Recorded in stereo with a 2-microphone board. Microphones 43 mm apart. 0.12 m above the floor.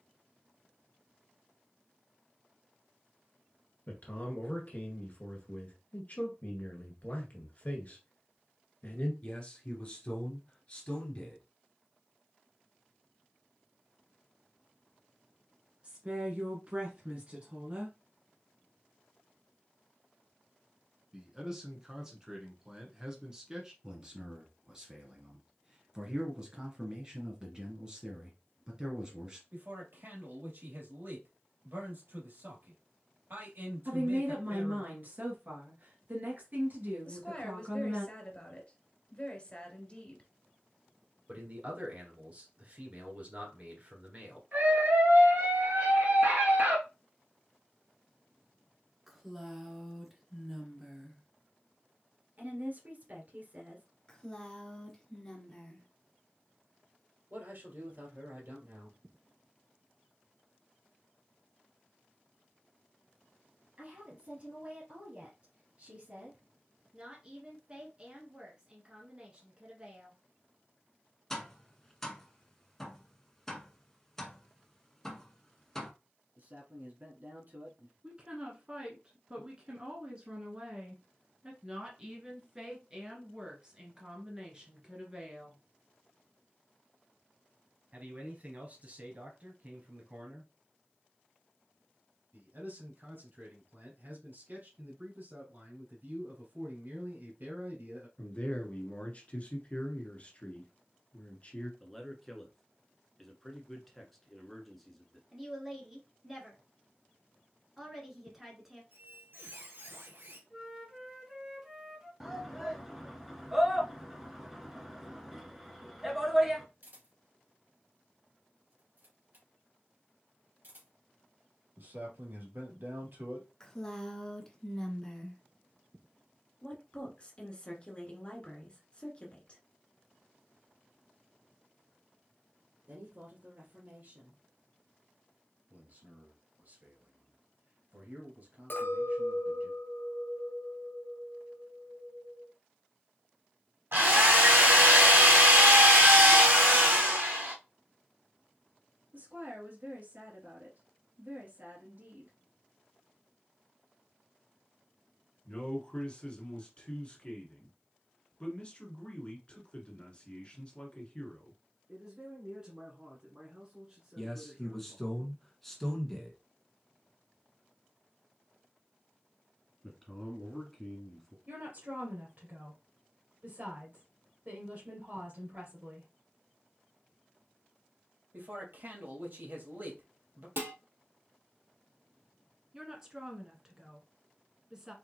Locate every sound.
3.9 s a man speaking: 40° left (ahead or behind), 1.7 m
9.2 s a man speaking: 25° left (ahead or behind), 1.9 m
15.8 s a woman speaking: 30° right (ahead or behind), 1.6 m
21.1 s a man speaking: 15° right (ahead or behind), 1.1 m
23.8 s a man speaking: 20° right (ahead or behind), 2 m
29.5 s a man speaking: 60° right (ahead or behind), 3 m
33.9 s a woman speaking: 50° right (ahead or behind), 2.5 m
37.0 s a woman speaking: 30° left (ahead or behind), 1.9 m
41.3 s a man speaking: 35° right (ahead or behind), 2 m
44.5 s a scream: 55° right (ahead or behind), 2.5 m
49.1 s a woman speaking: 5° right (ahead or behind), 1.7 m
52.4 s a woman speaking: 45° right (ahead or behind), 2 m
54.1 s a woman speaking: 15° left (ahead or behind), 2 m
57.3 s a man speaking: 55° right (ahead or behind), 3 m
63.8 s a woman speaking: 35° right (ahead or behind), 2 m
66.9 s a woman speaking: 25° right (ahead or behind), 1.3 m
71.3 s tapping: 10° left (ahead or behind), 1.4 m
76.4 s a man speaking: 50° right (ahead or behind), 2.5 m
78.0 s a woman speaking: 25° right (ahead or behind), 1.1 m
81.6 s a woman speaking: 15° right (ahead or behind), 2 m
87.9 s a man speaking: 35° right (ahead or behind), 2.5 m
92.3 s a man speaking: 50° right (ahead or behind), 3.5 m
98.2 s a man speaking: 35° left (ahead or behind), 1.3 m
101.8 s a man speaking: 5° left (ahead or behind), 1.3 m
105.3 s a woman speaking: 5° right (ahead or behind), 1.6 m
108.9 s a squeak: 65° right (ahead or behind), 1.1 m
110.5 s a flute: 10° right (ahead or behind), 1.5 m
112.2 s a shout: 5° right (ahead or behind), 1.3 m
116.8 s a camera shutter: 55° right (ahead or behind), 2.5 m
121.8 s a man speaking: 60° right (ahead or behind), 3 m
123.6 s a woman speaking: 15° left (ahead or behind), 1.2 m
126.6 s a woman speaking: 30° left (ahead or behind), 1.8 m
132.9 s a woman speaking: 50° right (ahead or behind), 2.5 m
135.7 s a man speaking: 45° right (ahead or behind), 2.5 m
138.7 s a clink: 60° left (ahead or behind), 1.4 m
143.9 s a drill: 70° right (ahead or behind), 3 m
149.1 s a woman speaking: 50° right (ahead or behind), 2.5 m
155.4 s a man speaking: 30° left (ahead or behind), 1.6 m
161.9 s a man speaking: 20° right (ahead or behind), 1.9 m
164.2 s a man speaking: 5° left (ahead or behind), 1.2 m
169.8 s a man speaking: 10° left (ahead or behind), 2 m
171.5 s a woman speaking: 45° right (ahead or behind), 2.5 m
178.3 s a man speaking: 55° right (ahead or behind), 2.5 m
180.6 s dishes clattering: 70° right (ahead or behind), 2.5 m
182.7 s a woman speaking: 15° right (ahead or behind), 1.3 m